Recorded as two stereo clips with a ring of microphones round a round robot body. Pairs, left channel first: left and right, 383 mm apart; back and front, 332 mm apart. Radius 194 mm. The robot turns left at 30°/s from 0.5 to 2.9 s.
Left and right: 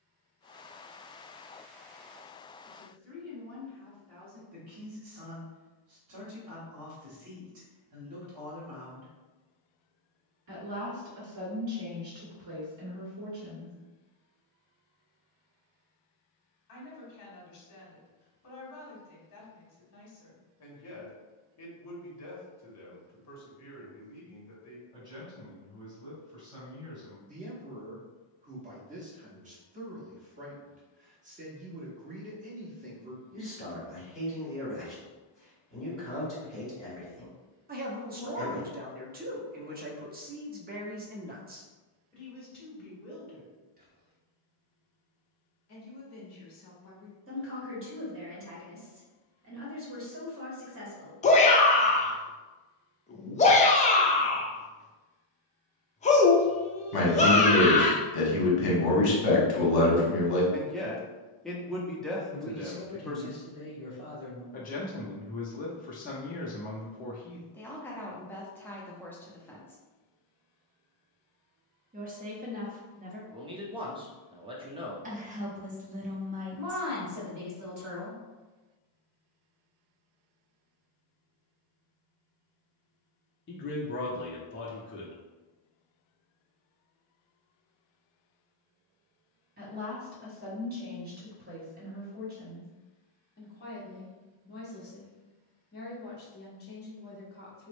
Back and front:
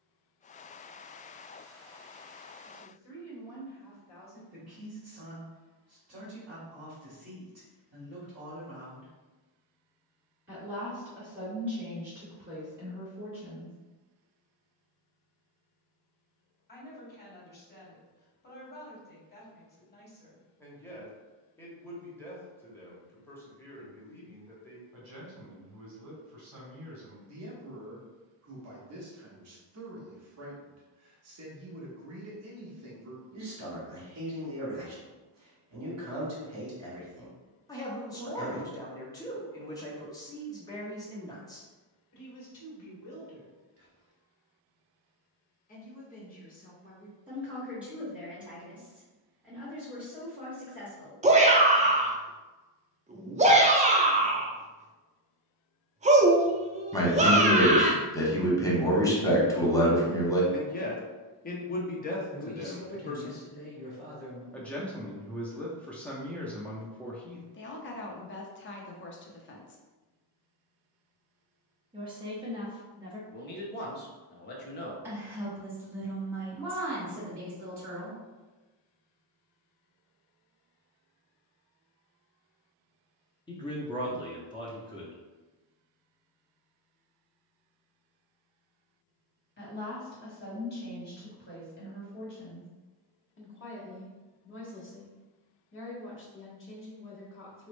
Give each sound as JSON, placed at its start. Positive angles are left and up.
{"t": 2.7, "sound": "a woman speaking", "azimuth_deg": -175, "distance_m": 1.5}
{"t": 4.5, "sound": "a man speaking", "azimuth_deg": -65, "distance_m": 1.4}
{"t": 10.5, "sound": "a woman speaking", "azimuth_deg": -70, "distance_m": 1.8}
{"t": 16.7, "sound": "a woman speaking", "azimuth_deg": 125, "distance_m": 1.6}
{"t": 20.6, "sound": "a man speaking", "azimuth_deg": 100, "distance_m": 1.1}
{"t": 24.9, "sound": "a man speaking", "azimuth_deg": -10, "distance_m": 1.6}
{"t": 27.3, "sound": "a man speaking", "azimuth_deg": -25, "distance_m": 1.1}
{"t": 33.3, "sound": "a man speaking", "azimuth_deg": 0, "distance_m": 1.7}
{"t": 37.7, "sound": "a man speaking", "azimuth_deg": -115, "distance_m": 0.6}
{"t": 42.1, "sound": "a woman speaking", "azimuth_deg": 175, "distance_m": 1.6}
{"t": 43.8, "sound": "whispering", "azimuth_deg": -30, "distance_m": 1.0}
{"t": 45.7, "sound": "a woman speaking", "azimuth_deg": 125, "distance_m": 1.1}
{"t": 47.3, "sound": "a woman speaking", "azimuth_deg": -85, "distance_m": 1.3}
{"t": 51.2, "sound": "a shout", "azimuth_deg": 40, "distance_m": 0.6}
{"t": 56.9, "sound": "a man speaking", "azimuth_deg": 100, "distance_m": 1.1}
{"t": 60.5, "sound": "a man speaking", "azimuth_deg": 175, "distance_m": 0.6}
{"t": 62.3, "sound": "a man speaking", "azimuth_deg": 165, "distance_m": 1.8}
{"t": 64.5, "sound": "a man speaking", "azimuth_deg": 100, "distance_m": 0.6}
{"t": 67.5, "sound": "a woman speaking", "azimuth_deg": 170, "distance_m": 0.7}
{"t": 71.9, "sound": "a woman speaking", "azimuth_deg": -55, "distance_m": 0.7}
{"t": 73.3, "sound": "a man speaking", "azimuth_deg": -155, "distance_m": 0.6}
{"t": 75.0, "sound": "a woman speaking", "azimuth_deg": -70, "distance_m": 0.6}
{"t": 76.6, "sound": "a woman speaking", "azimuth_deg": -50, "distance_m": 1.4}
{"t": 83.5, "sound": "a man speaking", "azimuth_deg": 115, "distance_m": 0.7}
{"t": 89.6, "sound": "a woman speaking", "azimuth_deg": -140, "distance_m": 1.3}
{"t": 93.4, "sound": "a woman speaking", "azimuth_deg": 145, "distance_m": 1.2}